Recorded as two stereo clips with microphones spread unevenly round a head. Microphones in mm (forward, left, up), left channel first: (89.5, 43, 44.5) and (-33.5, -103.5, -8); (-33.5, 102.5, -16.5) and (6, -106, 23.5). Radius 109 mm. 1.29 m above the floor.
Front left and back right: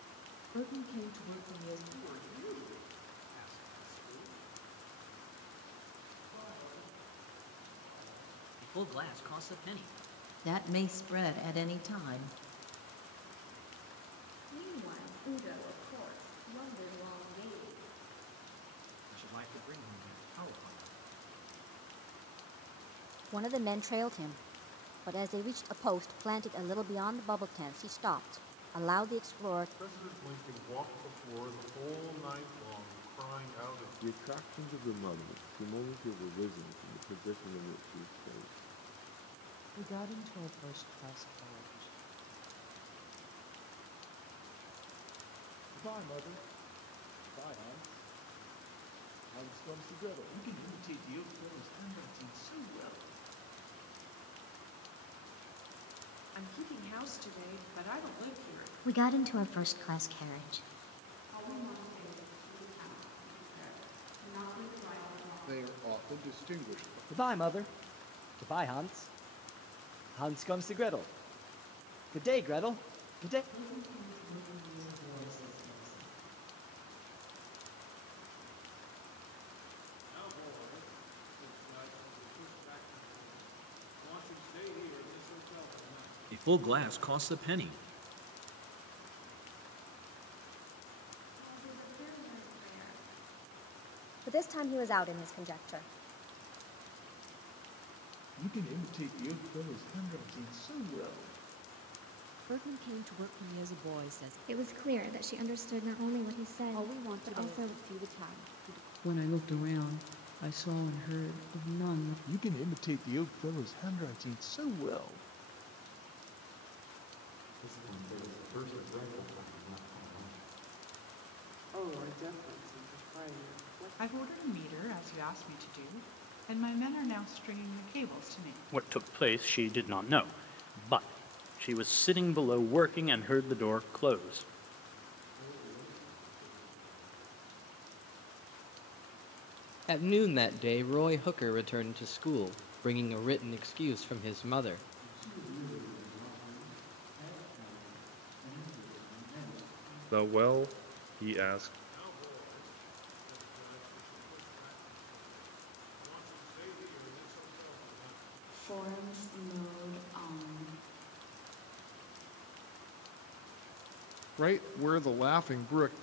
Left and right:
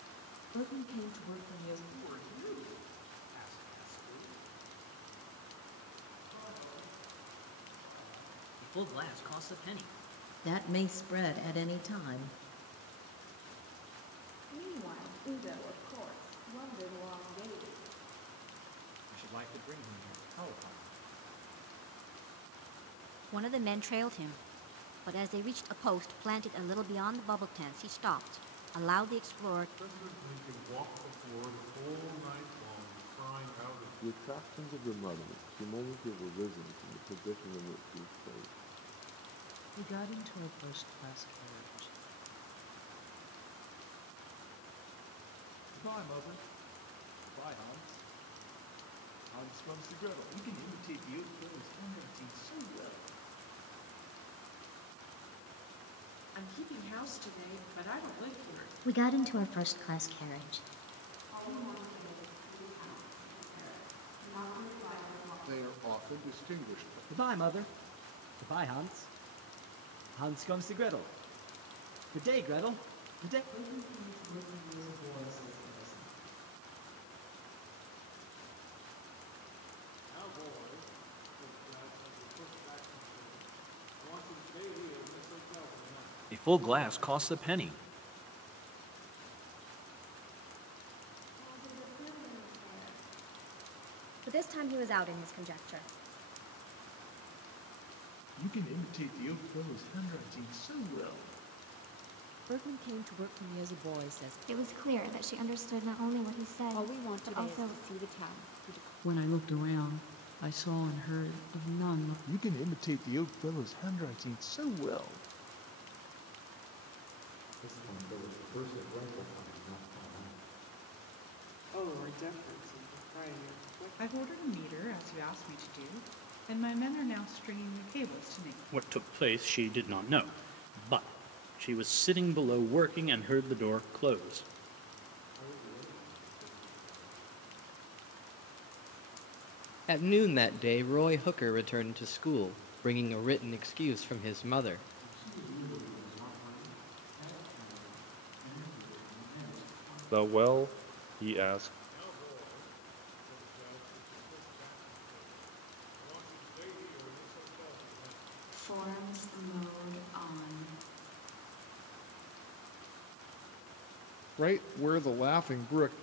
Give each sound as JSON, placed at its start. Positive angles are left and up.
{"t": 0.5, "sound": "a woman speaking", "azimuth_deg": 90, "distance_m": 2.5}
{"t": 1.9, "sound": "a man speaking", "azimuth_deg": 80, "distance_m": 4.5}
{"t": 6.2, "sound": "a man speaking", "azimuth_deg": 80, "distance_m": 5.5}
{"t": 8.6, "sound": "a man speaking", "azimuth_deg": 80, "distance_m": 1.6}
{"t": 10.4, "sound": "a woman speaking", "azimuth_deg": 70, "distance_m": 1.0}
{"t": 14.5, "sound": "a woman speaking", "azimuth_deg": 20, "distance_m": 3.0}
{"t": 19.1, "sound": "a man speaking", "azimuth_deg": -130, "distance_m": 1.7}
{"t": 23.3, "sound": "a woman speaking", "azimuth_deg": -55, "distance_m": 0.5}
{"t": 29.8, "sound": "a man speaking", "azimuth_deg": -30, "distance_m": 5.0}
{"t": 34.0, "sound": "a man speaking", "azimuth_deg": 25, "distance_m": 0.9}
{"t": 39.8, "sound": "a woman speaking", "azimuth_deg": 130, "distance_m": 1.1}
{"t": 45.8, "sound": "a man speaking", "azimuth_deg": 120, "distance_m": 1.2}
{"t": 50.3, "sound": "a man speaking", "azimuth_deg": 50, "distance_m": 3.0}
{"t": 56.4, "sound": "a woman speaking", "azimuth_deg": 65, "distance_m": 3.0}
{"t": 58.9, "sound": "a woman speaking", "azimuth_deg": 55, "distance_m": 1.1}
{"t": 61.3, "sound": "a woman speaking", "azimuth_deg": 85, "distance_m": 8.0}
{"t": 65.5, "sound": "a man speaking", "azimuth_deg": -100, "distance_m": 1.9}
{"t": 67.1, "sound": "a man speaking", "azimuth_deg": -50, "distance_m": 0.7}
{"t": 73.5, "sound": "a woman speaking", "azimuth_deg": 20, "distance_m": 9.5}
{"t": 80.1, "sound": "a man speaking", "azimuth_deg": 25, "distance_m": 3.5}
{"t": 86.3, "sound": "a man speaking", "azimuth_deg": -165, "distance_m": 0.8}
{"t": 91.4, "sound": "a woman speaking", "azimuth_deg": 25, "distance_m": 4.0}
{"t": 94.3, "sound": "a woman speaking", "azimuth_deg": -30, "distance_m": 0.9}
{"t": 98.4, "sound": "a man speaking", "azimuth_deg": 125, "distance_m": 1.7}
{"t": 102.5, "sound": "a woman speaking", "azimuth_deg": -125, "distance_m": 0.7}
{"t": 104.5, "sound": "a woman speaking", "azimuth_deg": -90, "distance_m": 1.7}
{"t": 106.7, "sound": "a woman speaking", "azimuth_deg": 165, "distance_m": 1.2}
{"t": 109.0, "sound": "a woman speaking", "azimuth_deg": 105, "distance_m": 1.3}
{"t": 112.3, "sound": "a man speaking", "azimuth_deg": 130, "distance_m": 0.5}
{"t": 117.6, "sound": "a man speaking", "azimuth_deg": 40, "distance_m": 5.0}
{"t": 121.7, "sound": "a woman speaking", "azimuth_deg": 155, "distance_m": 3.0}
{"t": 124.0, "sound": "a woman speaking", "azimuth_deg": 55, "distance_m": 2.0}
{"t": 128.7, "sound": "a man speaking", "azimuth_deg": -30, "distance_m": 0.7}
{"t": 135.3, "sound": "a man speaking", "azimuth_deg": 50, "distance_m": 5.0}
{"t": 139.9, "sound": "a man speaking", "azimuth_deg": 115, "distance_m": 0.6}
{"t": 145.0, "sound": "a man speaking", "azimuth_deg": 100, "distance_m": 8.5}
{"t": 150.1, "sound": "a man speaking", "azimuth_deg": -145, "distance_m": 0.5}
{"t": 151.9, "sound": "a man speaking", "azimuth_deg": 45, "distance_m": 4.5}
{"t": 158.5, "sound": "a woman speaking", "azimuth_deg": 120, "distance_m": 4.5}
{"t": 164.4, "sound": "a man speaking", "azimuth_deg": 75, "distance_m": 0.6}